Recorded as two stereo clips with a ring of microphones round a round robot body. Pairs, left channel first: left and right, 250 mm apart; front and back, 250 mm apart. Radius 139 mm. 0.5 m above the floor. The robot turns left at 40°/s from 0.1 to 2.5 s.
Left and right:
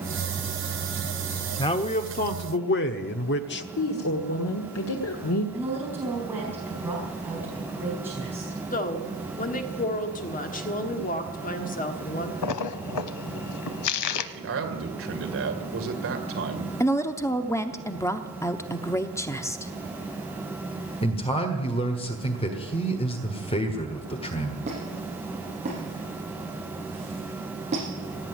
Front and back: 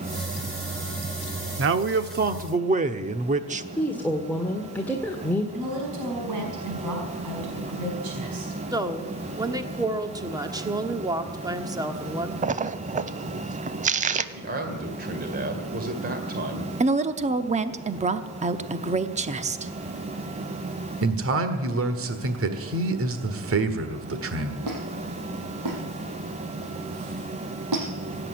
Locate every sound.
1.6 s a man speaking: 160° left, 1.0 m; by 3.7 s 125° left, 1.0 m
3.8 s a woman speaking: 80° left, 1.6 m
5.5 s a woman speaking: 175° right, 5 m
8.7 s a woman speaking: 115° left, 1.4 m
12.4 s a splash: 120° left, 0.6 m
14.3 s a man speaking: 125° right, 2.5 m
16.8 s a woman speaking: 155° left, 0.8 m
21.0 s a man speaking: 155° left, 1.6 m
24.7 s a squeak: 160° right, 4.5 m